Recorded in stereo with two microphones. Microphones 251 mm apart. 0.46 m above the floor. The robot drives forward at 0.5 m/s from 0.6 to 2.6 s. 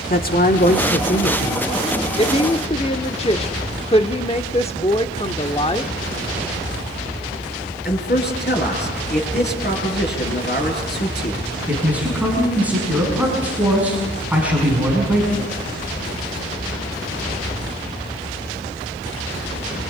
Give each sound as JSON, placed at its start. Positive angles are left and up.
{"t": 0.1, "sound": "a man speaking", "side_deg": 35, "distance_m": 1.0}
{"t": 2.2, "sound": "a woman speaking", "side_deg": 25, "distance_m": 0.8}
{"t": 7.8, "sound": "a man speaking", "side_deg": 40, "distance_m": 6.0}
{"t": 11.7, "sound": "a man speaking", "side_deg": -5, "distance_m": 5.0}